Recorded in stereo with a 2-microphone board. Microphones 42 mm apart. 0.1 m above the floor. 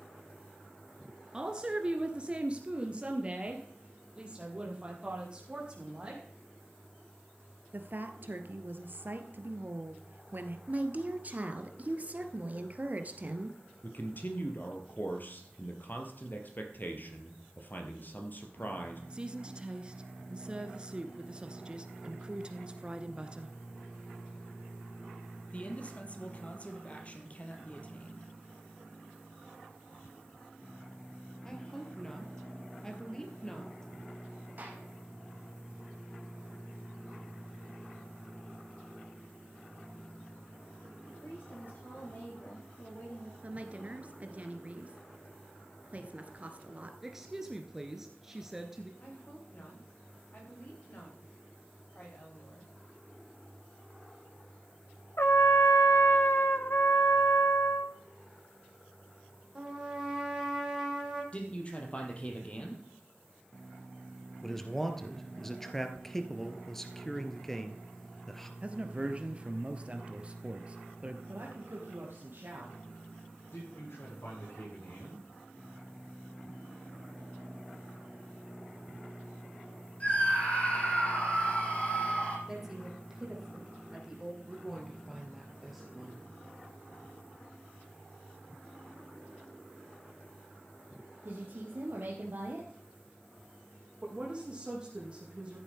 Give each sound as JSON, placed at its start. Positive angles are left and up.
{"t": 1.3, "sound": "a woman speaking", "side_deg": -15, "distance_m": 1.3}
{"t": 7.7, "sound": "a woman speaking", "side_deg": -50, "distance_m": 1.6}
{"t": 10.7, "sound": "a woman speaking", "side_deg": -35, "distance_m": 1.6}
{"t": 13.8, "sound": "a man speaking", "side_deg": 50, "distance_m": 2.5}
{"t": 19.1, "sound": "a woman speaking", "side_deg": -20, "distance_m": 1.2}
{"t": 25.5, "sound": "a man speaking", "side_deg": 35, "distance_m": 2.0}
{"t": 31.4, "sound": "a woman speaking", "side_deg": 15, "distance_m": 2.5}
{"t": 34.6, "sound": "a gunshot", "side_deg": -45, "distance_m": 3.5}
{"t": 41.1, "sound": "a woman speaking", "side_deg": 60, "distance_m": 9.5}
{"t": 43.4, "sound": "a woman speaking", "side_deg": -35, "distance_m": 1.6}
{"t": 47.0, "sound": "a woman speaking", "side_deg": -10, "distance_m": 1.2}
{"t": 49.0, "sound": "a woman speaking", "side_deg": 50, "distance_m": 9.5}
{"t": 55.2, "sound": "a trumpet", "side_deg": 60, "distance_m": 0.9}
{"t": 59.5, "sound": "a trumpet", "side_deg": -15, "distance_m": 3.5}
{"t": 61.3, "sound": "a man speaking", "side_deg": 30, "distance_m": 4.0}
{"t": 64.4, "sound": "a man speaking", "side_deg": 10, "distance_m": 1.6}
{"t": 68.6, "sound": "a man speaking", "side_deg": -30, "distance_m": 1.6}
{"t": 71.3, "sound": "a man speaking", "side_deg": -60, "distance_m": 3.0}
{"t": 73.5, "sound": "a man speaking", "side_deg": 80, "distance_m": 7.0}
{"t": 80.0, "sound": "a scream", "side_deg": 30, "distance_m": 4.5}
{"t": 82.5, "sound": "a woman speaking", "side_deg": -10, "distance_m": 4.0}
{"t": 84.4, "sound": "a woman speaking", "side_deg": 0, "distance_m": 2.0}
{"t": 91.2, "sound": "a woman speaking", "side_deg": -55, "distance_m": 2.5}
{"t": 94.0, "sound": "a woman speaking", "side_deg": -25, "distance_m": 4.5}